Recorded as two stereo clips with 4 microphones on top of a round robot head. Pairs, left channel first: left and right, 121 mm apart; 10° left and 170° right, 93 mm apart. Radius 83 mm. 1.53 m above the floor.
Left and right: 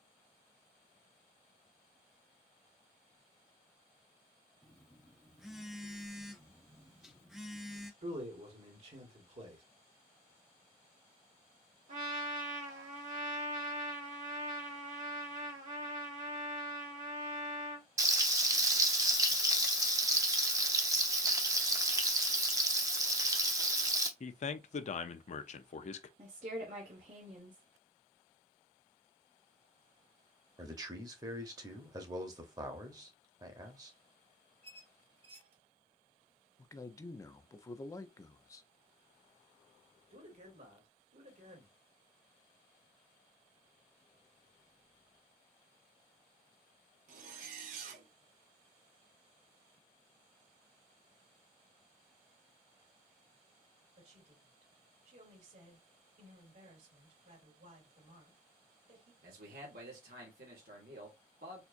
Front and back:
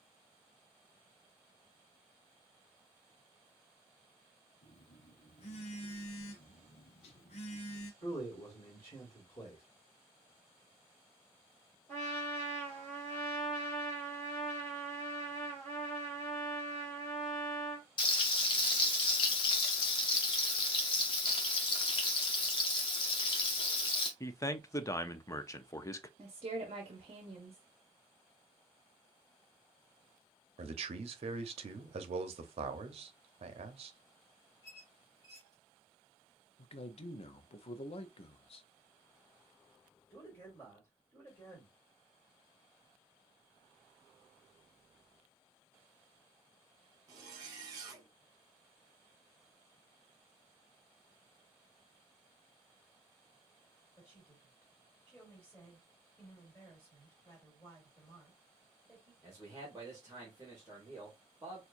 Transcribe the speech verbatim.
Truly, it was an enchanted place. He thanked the diamond merchant for his... I stared at my companions. Are the trees fairies too, as well as the flowers? I asked. What can I do now before the light goes? Do it again, lad. Do it again. But she didn't. She only said, in her embarrassment, rather wide of the mark, that he... As we had by this time finished our meal, Bob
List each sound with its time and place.
4.6 s a phone buzzing: 5° right, 0.7 m
8.0 s a man speaking: 55° right, 1.5 m
11.9 s a trumpet: 70° right, 1.7 m
18.0 s frying: 30° right, 0.8 m
24.2 s a man speaking: 65° left, 0.6 m
26.2 s a woman speaking: 130° right, 0.8 m
30.6 s a man speaking: 155° right, 0.7 m
34.6 s a squeak: 55° right, 0.8 m
36.6 s a man speaking: 25° left, 0.6 m
40.1 s a man speaking: 65° right, 2 m
47.1 s a zipper: 110° right, 0.8 m
54.0 s a woman speaking: 70° right, 2.5 m
59.2 s a man speaking: 100° right, 1.5 m